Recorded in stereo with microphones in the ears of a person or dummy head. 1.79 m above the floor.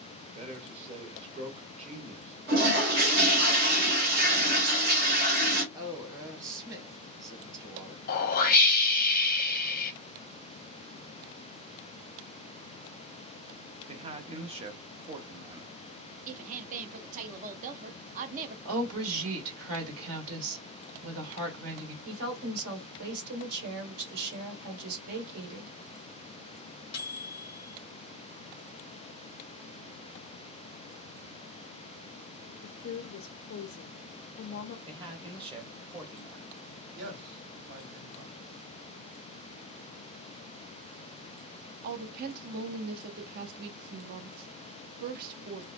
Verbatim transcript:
Better to say a stroke of genius. Oh, uh, Smith, said Mister Waller. Oh, shh. The High News Show, Fortnite. If it hadn't been for the tale of old Delbert, I'd never... Oh, Brigitte, cried the Countess, with a heart-rending... He felt himself placed in the chair which the sheriff had just vacated. The food was poison, and while the... They had in the ship, Fortnite. Yes, my dear mother. All the pent loneliness of the past week seemed on its burst forth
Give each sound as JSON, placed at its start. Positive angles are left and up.
{"t": 0.3, "sound": "a man speaking", "side_deg": -35, "distance_m": 1.2}
{"t": 2.5, "sound": "a toilet flushing", "side_deg": -60, "distance_m": 1.5}
{"t": 5.7, "sound": "a man speaking", "side_deg": -25, "distance_m": 1.4}
{"t": 8.1, "sound": "a whoosh", "side_deg": 45, "distance_m": 0.5}
{"t": 13.9, "sound": "a man speaking", "side_deg": -30, "distance_m": 0.6}
{"t": 16.3, "sound": "a woman speaking", "side_deg": -45, "distance_m": 0.5}
{"t": 18.6, "sound": "a woman speaking", "side_deg": -70, "distance_m": 1.6}
{"t": 22.1, "sound": "a woman speaking", "side_deg": -75, "distance_m": 1.6}
{"t": 26.9, "sound": "a microwave", "side_deg": 25, "distance_m": 0.6}
{"t": 32.6, "sound": "a woman speaking", "side_deg": 55, "distance_m": 0.6}
{"t": 34.9, "sound": "a man speaking", "side_deg": -30, "distance_m": 1.1}
{"t": 37.0, "sound": "a man speaking", "side_deg": -60, "distance_m": 1.1}
{"t": 41.8, "sound": "a woman speaking", "side_deg": -50, "distance_m": 0.6}